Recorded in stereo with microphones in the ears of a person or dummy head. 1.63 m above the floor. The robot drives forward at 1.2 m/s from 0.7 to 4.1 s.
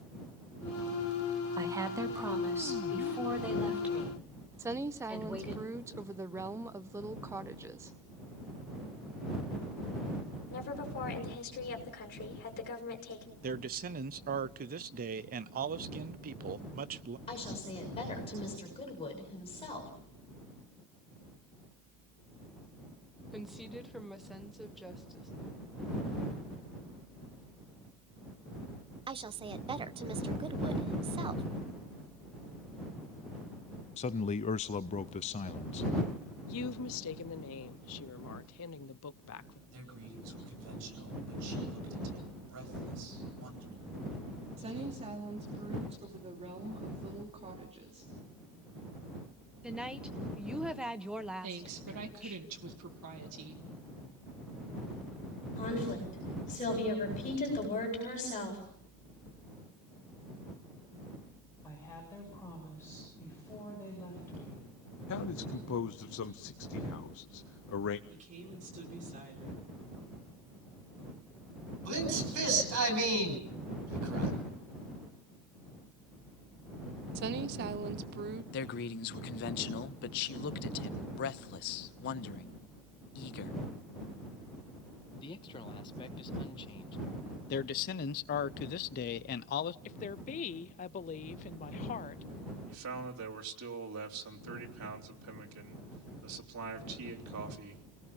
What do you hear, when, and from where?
1.6 s a woman speaking: 20° right (ahead or behind), 2 m; by 5.6 s 10° right (ahead or behind), 5 m
4.6 s a woman speaking: 15° right (ahead or behind), 0.8 m
10.5 s a woman speaking: 50° left (ahead or behind), 5.5 m
13.4 s a man speaking: 45° right (ahead or behind), 0.7 m
17.3 s a woman speaking: 30° left (ahead or behind), 6 m
23.3 s a woman speaking: centre (ahead or behind), 1.3 m
29.1 s a woman speaking: 25° right (ahead or behind), 0.8 m
34.0 s a man speaking: 30° left (ahead or behind), 0.5 m
36.5 s a woman speaking: 75° left (ahead or behind), 0.9 m
39.7 s a man speaking: 80° right, 10 m
44.6 s a woman speaking: 30° right (ahead or behind), 3 m
49.6 s a woman speaking: 5° right (ahead or behind), 1.4 m
51.4 s a woman speaking: 70° right (ahead or behind), 2.5 m
55.6 s a woman speaking: 35° left (ahead or behind), 8 m
61.6 s a woman speaking: 15° left (ahead or behind), 7 m
65.1 s a man speaking: 60° left (ahead or behind), 0.8 m
68.1 s a woman speaking: 40° right (ahead or behind), 6 m
71.8 s a man speaking: 85° right, 9.5 m
77.2 s a woman speaking: 50° right (ahead or behind), 1.0 m
78.5 s a man speaking: 55° left (ahead or behind), 1.0 m
85.2 s a man speaking: 30° left (ahead or behind), 1.3 m
87.5 s a man speaking: 50° left (ahead or behind), 0.6 m
89.8 s a woman speaking: 40° left (ahead or behind), 0.6 m
92.7 s a man speaking: 75° right (ahead or behind), 3 m